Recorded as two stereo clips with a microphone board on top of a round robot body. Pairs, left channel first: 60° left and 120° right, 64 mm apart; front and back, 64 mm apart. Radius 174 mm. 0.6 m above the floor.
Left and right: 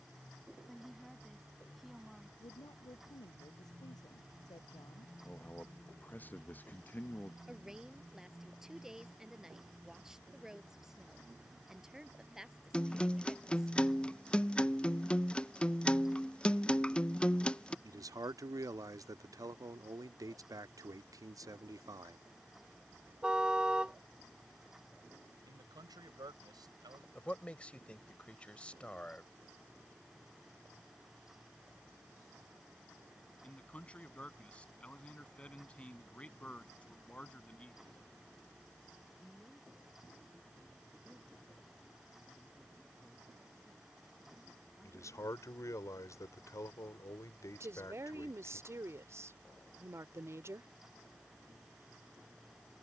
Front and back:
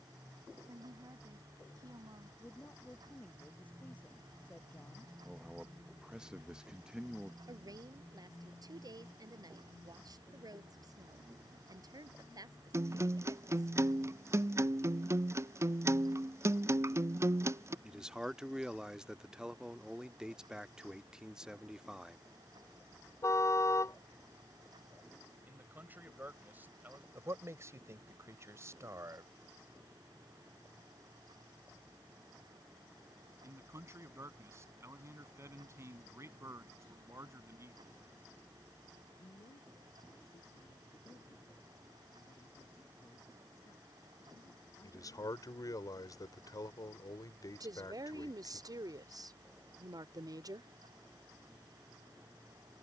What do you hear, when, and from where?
0.7 s a woman speaking: 150° left
2.4 s a woman speaking: 70° left
5.2 s a man speaking: 105° left
7.5 s a woman speaking: 160° left
12.7 s a guitar: 135° left
17.9 s a man speaking: 100° right
23.2 s a car horn: 40° right
25.5 s a man speaking: 120° right
27.1 s a man speaking: 135° left
33.4 s a man speaking: 130° left
39.2 s a woman speaking: 30° right
44.8 s a man speaking: 25° left
47.6 s a woman speaking: 165° right